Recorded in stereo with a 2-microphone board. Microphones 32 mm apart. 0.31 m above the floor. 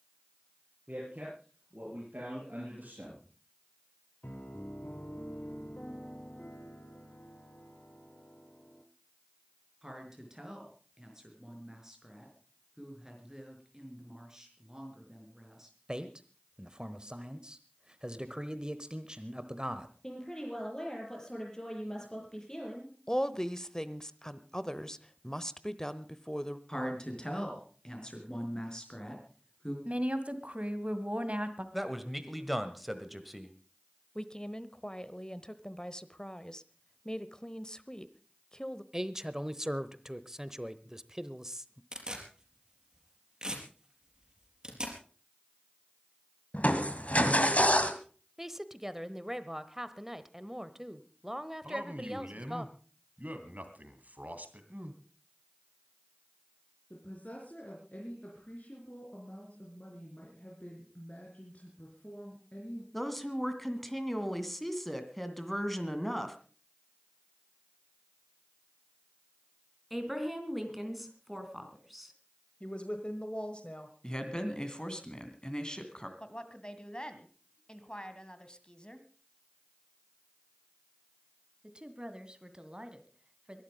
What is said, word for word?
We have kept what we found under the stone. Hard to tell, answered one muskrat, who had lived in the marsh longer than the rest. Fate, in the form of science, has decreed the extinction of the god. Being pretty well aware of what sort of joy you must both be feeling. All these things and others must be done before the... Hard to tell, answered one muskrat, who... Many of the crew were worn out by... That was neatly done, said the gypsy. We came in quietly and took them by surprise, made a clean sweep, killed... Age had only served to accentuate this pitiless... They sit together in the Rehbock half the night, and more, too, long after Pardon everybody you, else Lim. is gone. You have nothing frostbitten. The possessor of any appreciable amount of money might have been imagined to perform any... Those who were continually seasick had diversion enough. Abraham Lincoln's forefathers. He was within the walls now. He had been a forced man in a ship carpet. But what could they do then? Inquired another skeezer. The two brothers were delighted, for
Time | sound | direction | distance
0.9 | a man speaking | 55° right (ahead or behind) | 8 m
4.2 | a piano | 85° left | 3 m
9.8 | a woman speaking | 15° right (ahead or behind) | 5.5 m
15.9 | a man speaking | 25° right (ahead or behind) | 1.0 m
20.0 | a woman speaking | 20° left (ahead or behind) | 7 m
23.1 | a woman speaking | 20° left (ahead or behind) | 0.9 m
26.7 | a woman speaking | 25° left (ahead or behind) | 5 m
29.9 | a woman speaking | 45° right (ahead or behind) | 1.9 m
31.7 | a man speaking | centre (ahead or behind) | 1.5 m
34.1 | a woman speaking | 25° left (ahead or behind) | 1.0 m
38.9 | a man speaking | 15° right (ahead or behind) | 0.8 m
41.9 | tearing paper | 25° right (ahead or behind) | 4 m
46.5 | crushing | 50° left (ahead or behind) | 2 m
48.4 | a woman speaking | 10° right (ahead or behind) | 1.0 m
51.6 | a man speaking | 60° right (ahead or behind) | 2.5 m
56.9 | a woman speaking | 55° left (ahead or behind) | 4 m
62.9 | a woman speaking | 5° left (ahead or behind) | 2 m
69.9 | a woman speaking | centre (ahead or behind) | 3.5 m
72.6 | a woman speaking | 35° left (ahead or behind) | 1.6 m
74.0 | a man speaking | 25° left (ahead or behind) | 2.5 m
76.2 | a woman speaking | 30° left (ahead or behind) | 2 m
81.6 | a woman speaking | 30° right (ahead or behind) | 2.0 m